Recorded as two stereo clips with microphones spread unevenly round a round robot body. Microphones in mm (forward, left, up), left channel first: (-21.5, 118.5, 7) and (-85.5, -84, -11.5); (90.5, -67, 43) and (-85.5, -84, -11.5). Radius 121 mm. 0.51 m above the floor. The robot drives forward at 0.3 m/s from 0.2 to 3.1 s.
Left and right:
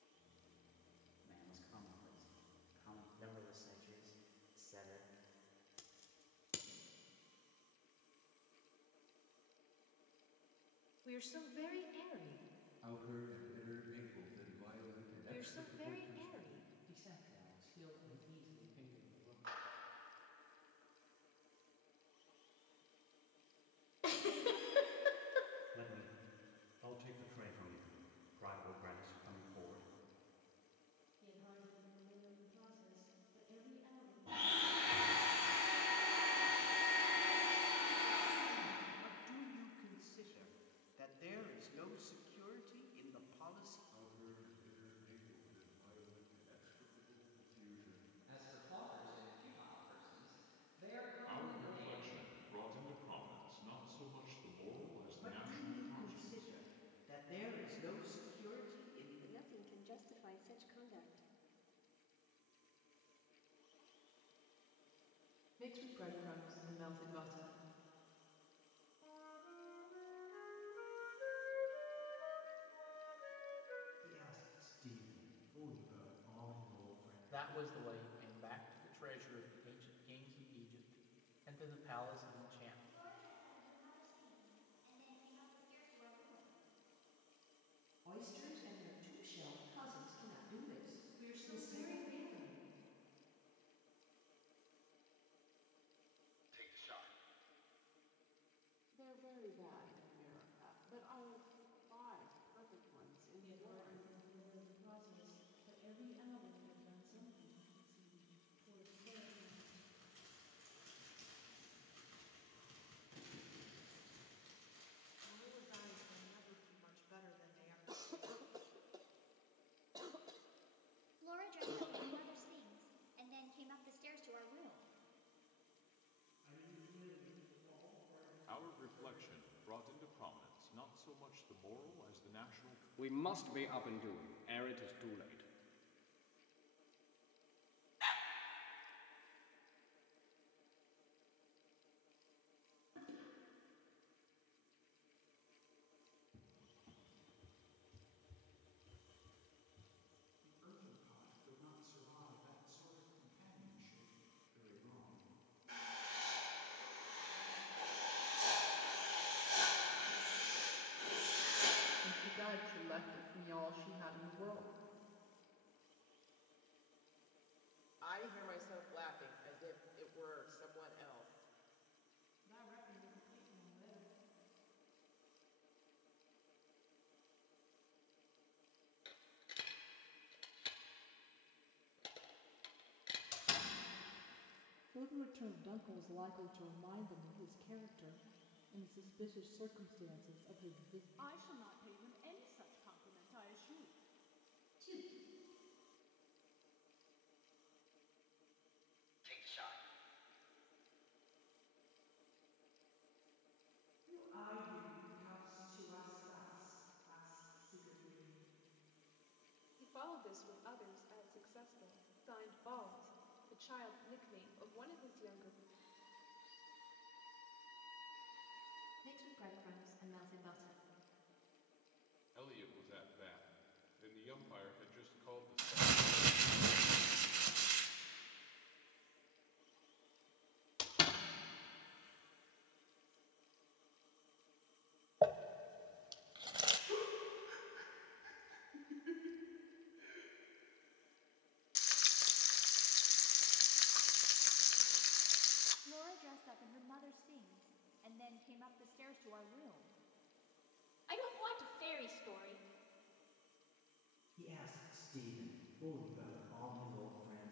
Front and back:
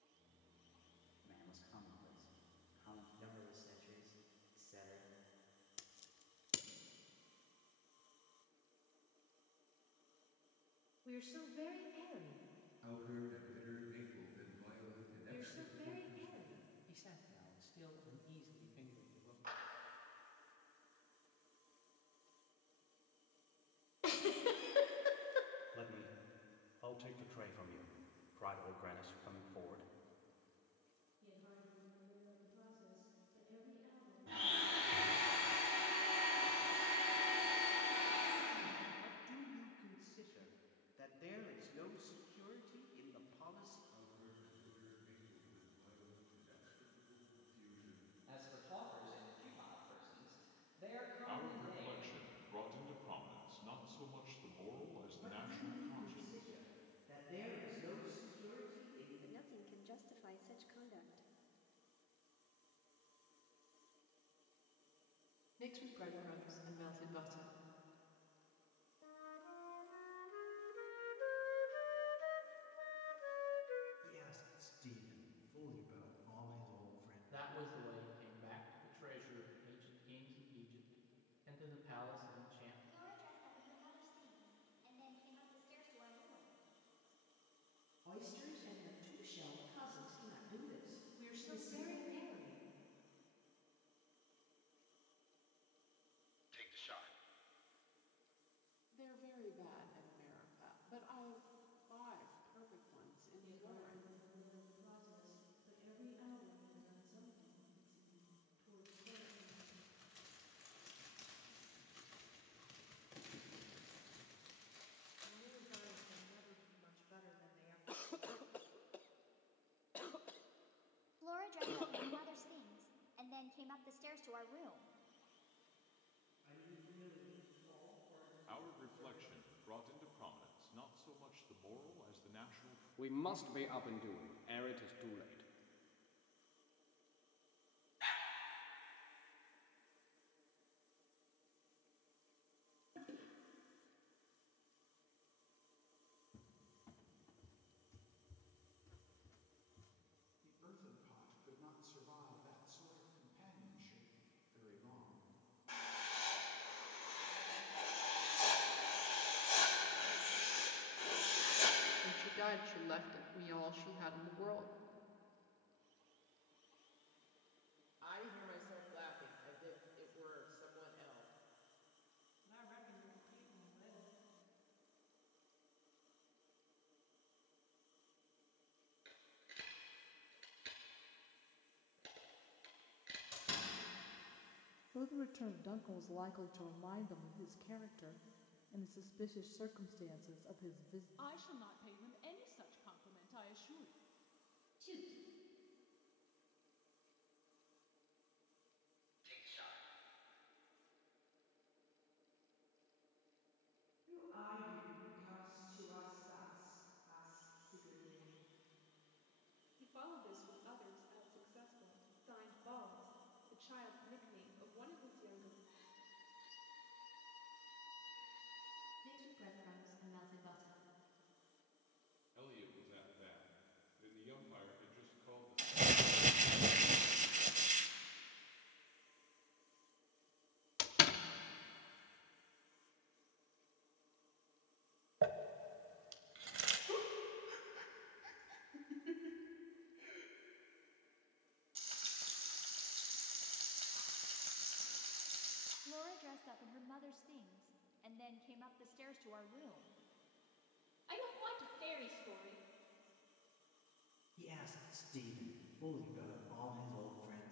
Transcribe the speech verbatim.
Man, what's common quiz? Common number of the centuries? Seven. We are so very airy. Outer and inner mingled in violent We are so inextricable very friendship. airy. He sat now, still uneasily fingering the book. Let me. I'll take the tray from you, cried old Grannis, coming forward. He had hardly been aware of the process, but every hour he But do you consider that there is no security in the policy? Outer and inner mingled in violent inextricable fusion. As for talkers and futile persons, they are Our commonly named. reflection brought into prominence not so much the moral as the But do national you conscience. consider that there is no security in Nothing can justify such conduct. Mix with breadcrumbs and melted butter. He asked Stephen, full about all his old friends. That was the way he came back to the treasure of the ancient kings of Egypt and to the palace of enchantment. Flora dressed up in her mother's things and then came up the stairs to our boy. Oysters and their two-shelled cousins cannot do this. We are so very airy. Take the shot. They're very bad in America, but I have five perfect ones in He had hardly Florida. been aware of the process, but every hour he had done something, it seemed, toward clarifying. I knew his eyes would never be much better than they ever were. Flora dressed up in her mother's things and then came up the stairs to our room. I knew humility, all part of Our reflection brought into prominence not so much the moral as the national. We must be up and doing, ere it is too late. The earthen pot could not survive that sort of companionship very long. When she died, she left me all she had in the world. I hear myself laughing as if it were someone else. But I reckon it was Stephen already. Further return Duncan was likely to remind them of his character and the suspicious circumstances of his visit. I shall not pay them any such compliment, I assure you. Toot. Take the shot. Who are you who comes to us thus? Asked Sigurd Ring. He followed this with others as successful. Signed Balls, the child's nickname of one of his younger. Mix with breadcrumbs and melted butter. Elliot was at bat, and the umpire had just called the Flora dressed up in her mother's things and then came up the stairs to our room. I don't want a fairy story. He asked Stephen, full about all his old friends.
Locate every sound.
1.2 s a man speaking: 15° left, 2.5 m; by 3.1 s 20° left, 2 m
3.2 s a man speaking: 175° right, 1.9 m
5.8 s scissors: 10° right, 0.7 m
11.1 s a woman speaking: 105° left, 1.7 m
12.8 s a man speaking: 170° right, 3.5 m
15.3 s a woman speaking: 155° left, 2 m
16.9 s a man speaking: 35° right, 4 m
19.4 s a clap: 135° right, 5.5 m
24.0 s a giggle: 25° left, 1.1 m
25.7 s a man speaking: 60° right, 2.5 m
31.2 s a woman speaking: 170° right, 6.5 m
34.3 s a blender: 170° right, 5.5 m
39.0 s a man speaking: 55° left, 1.9 m
43.9 s a man speaking: 175° right, 6.5 m
48.3 s a man speaking: 130° right, 3.5 m
51.3 s a man speaking: 120° right, 3.5 m
55.2 s a man speaking: 140° left, 6 m
59.2 s a woman speaking: 30° left, 1.3 m
65.6 s a woman speaking: 20° right, 5 m
69.0 s a flute: 10° right, 0.9 m
74.0 s a man speaking: 20° right, 6 m
77.3 s a man speaking: 150° left, 3 m
82.9 s a woman speaking: 105° right, 7 m
88.0 s a woman speaking: 155° right, 3.5 m
91.2 s a woman speaking: 110° right, 6.5 m
96.5 s a man speaking: 130° right, 0.7 m
98.9 s a woman speaking: 35° right, 1.5 m
103.4 s a woman speaking: 170° right, 6.5 m
108.8 s crumpling: 95° right, 3 m
115.2 s a woman speaking: 65° left, 2 m
117.9 s a cough: 105° right, 0.7 m
121.2 s a woman speaking: 125° right, 0.9 m
126.4 s a man speaking: 145° right, 5 m
128.5 s a man speaking: 145° left, 1.1 m
133.0 s a man speaking: 75° left, 0.7 m
138.0 s a dog barking: 60° left, 1.8 m
142.9 s a toilet flushing: 125° right, 2.5 m
146.3 s a cupboard door: 85° right, 1.2 m
150.4 s a woman speaking: 115° right, 5.5 m
155.7 s writing: 50° right, 5 m
162.0 s a woman speaking: 30° right, 1.4 m
168.0 s a woman speaking: 145° left, 1.7 m
172.4 s a woman speaking: 15° right, 5 m
179.1 s a dropped coin: 140° left, 1.3 m
183.3 s a door slam: 130° left, 2.5 m
184.9 s a woman speaking: 80° right, 0.7 m
191.2 s a woman speaking: 70° right, 0.7 m
194.8 s a woman speaking: 125° right, 3.5 m
199.2 s a man speaking: 160° left, 3.5 m
204.1 s a woman speaking: 140° right, 6.5 m
209.8 s a woman speaking: 145° left, 1.6 m
215.7 s a violin: 30° right, 3 m
219.0 s a woman speaking: 175° left, 3.5 m
222.3 s a man speaking: 165° left, 2.5 m
225.6 s crumpling: 125° right, 0.7 m
230.8 s a door slam: 10° left, 0.6 m
235.2 s crumpling: straight behind, 0.7 m
236.9 s a giggle: 115° right, 2.5 m
241.8 s frying: 115° left, 0.5 m
245.8 s a woman speaking: 160° right, 0.7 m
251.1 s a woman speaking: 145° left, 1.4 m
254.4 s a man speaking: 45° right, 4.5 m